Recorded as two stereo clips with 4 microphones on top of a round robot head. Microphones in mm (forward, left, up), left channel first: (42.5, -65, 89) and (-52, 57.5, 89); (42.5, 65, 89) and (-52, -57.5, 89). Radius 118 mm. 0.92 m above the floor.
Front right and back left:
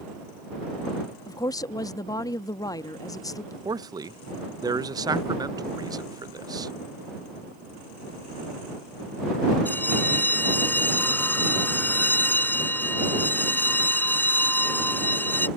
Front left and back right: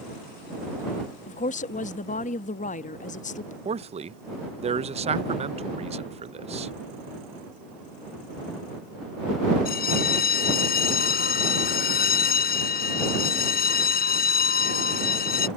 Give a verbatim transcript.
Of course, it was the body of the rider as it slipped. Fourthly, there is a sacramental reason for this.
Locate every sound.
1.3 s a woman speaking: 15° left
3.6 s a man speaking: 170° right
9.7 s a bell: 25° left